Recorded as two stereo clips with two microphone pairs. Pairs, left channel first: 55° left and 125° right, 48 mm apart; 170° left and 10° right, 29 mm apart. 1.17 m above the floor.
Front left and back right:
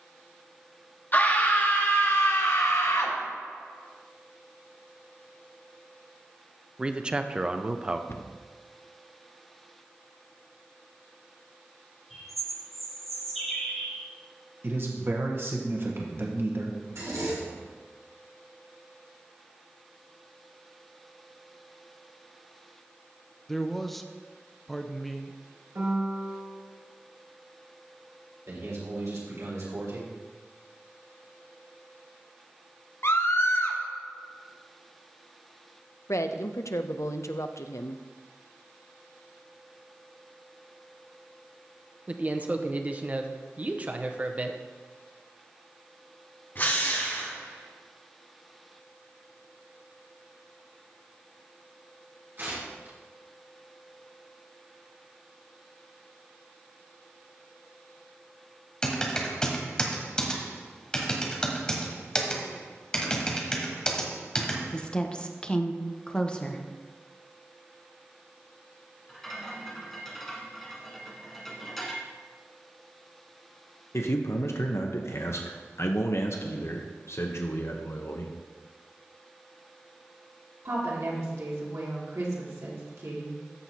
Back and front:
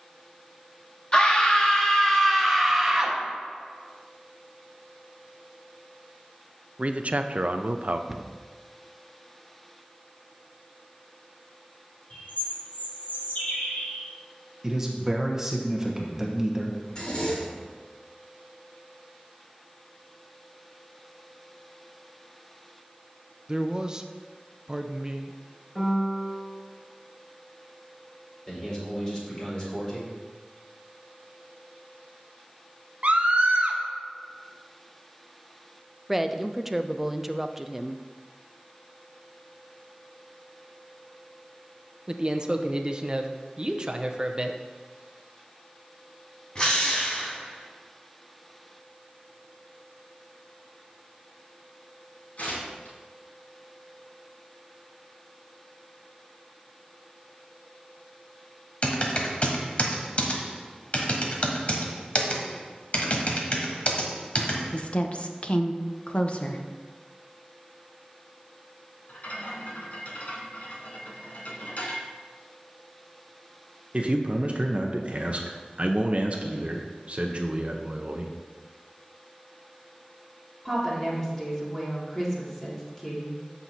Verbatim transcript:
Read the chapter on willpower. It is very significant that neither There was, pardon me. And he has only just begun his courting. Fred, imperturbable, interrupted him with the unspoken addition of, "You try her for a bit." The steps came closer. "If you promised her not to ask, I won't ask either," said Juliet loyally. "Papa never stays away on Christmas," says the kitty.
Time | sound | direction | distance
1.1 | a scream | 105° left | 2 m
6.8 | a man speaking | 55° right | 0.5 m
8.1 | a cupboard door | 65° left | 0.6 m
12.1 | a bird | 145° left | 3.5 m
14.6 | a man speaking | 90° right | 1.0 m
16.8 | a zipper | 135° right | 2.5 m
23.5 | a man speaking | 30° right | 0.6 m
25.8 | a piano | 115° right | 3.5 m
28.5 | a man speaking | 125° right | 4.5 m
33.0 | a scream | 25° left | 1.3 m
36.1 | a woman speaking | 70° left | 0.5 m
42.1 | a man speaking | 70° right | 0.8 m
46.5 | a drill | 105° left | 3.5 m
52.4 | tearing paper | 165° right | 4 m
58.8 | typing on a keyboard | 130° left | 1.6 m
64.7 | a woman speaking | 125° left | 0.8 m
69.1 | a rattle | 145° left | 2 m
73.9 | a man speaking | 30° left | 0.7 m
80.7 | a woman speaking | 120° right | 2.5 m